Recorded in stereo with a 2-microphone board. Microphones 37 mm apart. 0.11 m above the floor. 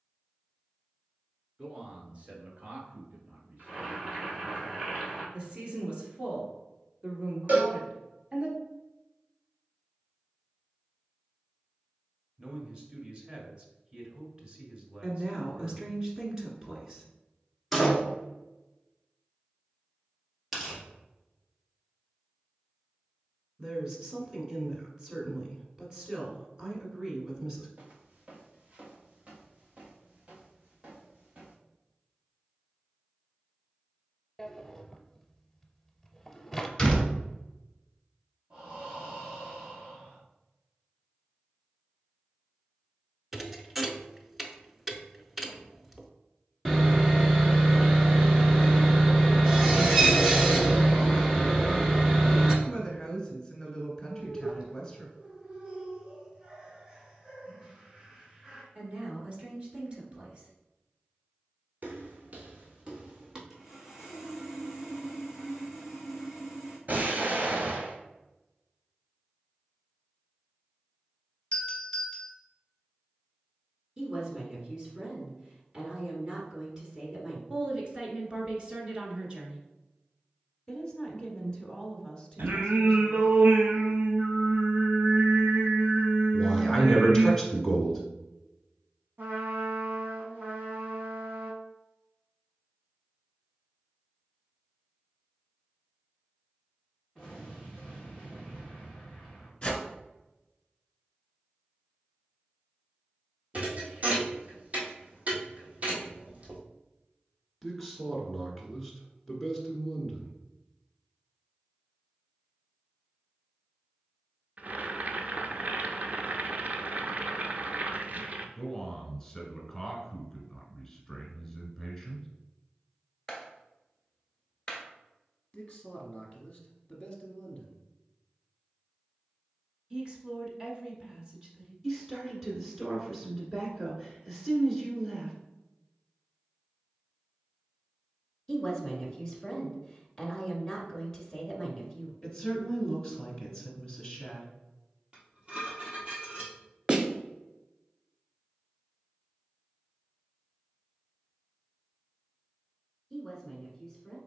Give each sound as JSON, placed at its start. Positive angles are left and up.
{"t": 1.6, "sound": "a man speaking", "side_deg": -20, "distance_m": 1.1}
{"t": 3.6, "sound": "boiling", "side_deg": -20, "distance_m": 2.0}
{"t": 5.3, "sound": "a woman speaking", "side_deg": -25, "distance_m": 1.7}
{"t": 7.5, "sound": "a cowbell", "side_deg": -45, "distance_m": 1.7}
{"t": 12.4, "sound": "a man speaking", "side_deg": -25, "distance_m": 1.3}
{"t": 15.0, "sound": "a woman speaking", "side_deg": -15, "distance_m": 1.3}
{"t": 17.7, "sound": "a door slam", "side_deg": 5, "distance_m": 1.2}
{"t": 20.5, "sound": "tearing paper", "side_deg": 0, "distance_m": 1.9}
{"t": 23.6, "sound": "a woman speaking", "side_deg": -15, "distance_m": 1.3}
{"t": 27.8, "sound": "footsteps", "side_deg": -30, "distance_m": 1.1}
{"t": 34.4, "sound": "a drawer", "side_deg": 5, "distance_m": 0.6}
{"t": 36.8, "sound": "a door slam", "side_deg": 15, "distance_m": 1.3}
{"t": 38.5, "sound": "breathing", "side_deg": -20, "distance_m": 2.0}
{"t": 43.3, "sound": "a thud", "side_deg": -10, "distance_m": 0.6}
{"t": 46.6, "sound": "sawing", "side_deg": -5, "distance_m": 1.2}
{"t": 52.6, "sound": "a woman speaking", "side_deg": 15, "distance_m": 1.0}
{"t": 54.1, "sound": "laughter", "side_deg": -25, "distance_m": 1.7}
{"t": 58.8, "sound": "a woman speaking", "side_deg": -25, "distance_m": 1.6}
{"t": 61.8, "sound": "footsteps", "side_deg": -50, "distance_m": 1.5}
{"t": 63.5, "sound": "sawing", "side_deg": -5, "distance_m": 1.8}
{"t": 66.9, "sound": "an explosion", "side_deg": -50, "distance_m": 1.2}
{"t": 71.5, "sound": "a doorbell", "side_deg": 20, "distance_m": 1.9}
{"t": 74.0, "sound": "a woman speaking", "side_deg": -20, "distance_m": 1.7}
{"t": 77.5, "sound": "a woman speaking", "side_deg": -25, "distance_m": 1.2}
{"t": 80.7, "sound": "a woman speaking", "side_deg": 15, "distance_m": 1.1}
{"t": 82.4, "sound": "singing", "side_deg": -60, "distance_m": 1.0}
{"t": 86.3, "sound": "a man speaking", "side_deg": 10, "distance_m": 1.4}
{"t": 89.2, "sound": "a trumpet", "side_deg": -70, "distance_m": 1.6}
{"t": 97.2, "sound": "an explosion", "side_deg": 10, "distance_m": 2.0}
{"t": 99.6, "sound": "a whoosh", "side_deg": 30, "distance_m": 1.0}
{"t": 103.5, "sound": "a thud", "side_deg": -40, "distance_m": 1.5}
{"t": 107.6, "sound": "a man speaking", "side_deg": 5, "distance_m": 1.5}
{"t": 114.6, "sound": "boiling", "side_deg": -45, "distance_m": 0.5}
{"t": 118.6, "sound": "a man speaking", "side_deg": 15, "distance_m": 1.2}
{"t": 123.3, "sound": "a clap", "side_deg": 20, "distance_m": 1.3}
{"t": 125.5, "sound": "a man speaking", "side_deg": 35, "distance_m": 1.4}
{"t": 129.9, "sound": "a woman speaking", "side_deg": -20, "distance_m": 1.1}
{"t": 131.8, "sound": "a woman speaking", "side_deg": 0, "distance_m": 1.6}
{"t": 138.5, "sound": "a woman speaking", "side_deg": 20, "distance_m": 1.2}
{"t": 142.2, "sound": "a woman speaking", "side_deg": 20, "distance_m": 1.4}
{"t": 145.1, "sound": "dishes clattering", "side_deg": -25, "distance_m": 2.0}
{"t": 146.9, "sound": "a snare drum", "side_deg": -30, "distance_m": 0.7}
{"t": 153.1, "sound": "a woman speaking", "side_deg": 10, "distance_m": 1.1}